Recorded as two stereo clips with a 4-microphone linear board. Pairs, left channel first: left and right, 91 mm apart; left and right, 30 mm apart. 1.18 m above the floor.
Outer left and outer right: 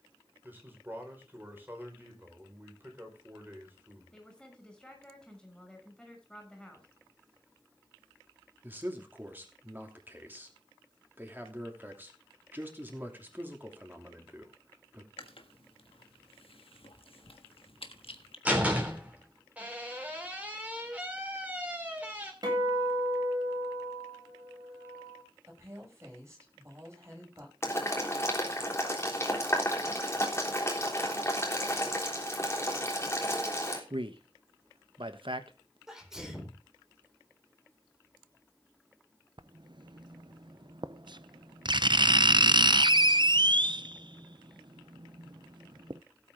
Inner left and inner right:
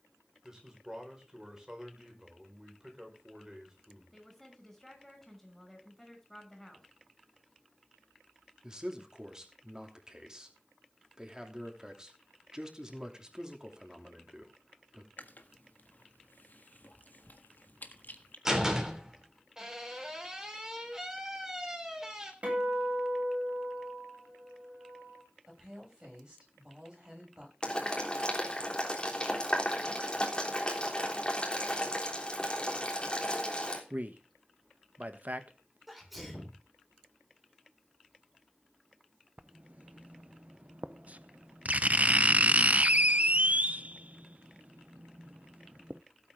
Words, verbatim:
This has brought us to our southern depot, and we pick up four days' food. They were sent to distract our attention while their Confederates robbed the house. This is, of course, not the case. They have their effects just as much as physical phenomena do. But a pale-faced, bald-headed buck. Three. By the fact.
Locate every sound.
0.4 s a man speaking: 20° right (ahead or behind), 5 m
4.1 s a woman speaking: 10° left (ahead or behind), 6.5 m
8.6 s a man speaking: 20° right (ahead or behind), 3 m
15.2 s chewing: 90° left, 1.5 m
18.4 s a door slam: 15° right (ahead or behind), 3 m
22.4 s a guitar: 45° right (ahead or behind), 8 m
25.5 s a woman speaking: 30° right (ahead or behind), 8 m
27.6 s boiling: 30° left (ahead or behind), 3.5 m
33.9 s a man speaking: 65° right (ahead or behind), 1.4 m
35.9 s a sneeze: 5° right (ahead or behind), 4 m
39.4 s writing: 55° right (ahead or behind), 0.6 m